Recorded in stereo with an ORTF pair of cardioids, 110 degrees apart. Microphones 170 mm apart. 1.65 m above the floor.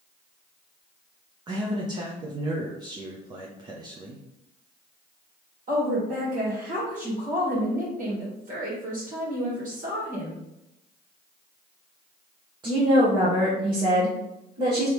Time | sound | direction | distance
1.5 | a man speaking | 25° right | 0.6 m
5.7 | a woman speaking | 50° right | 1.8 m
12.6 | a woman speaking | 30° right | 1.2 m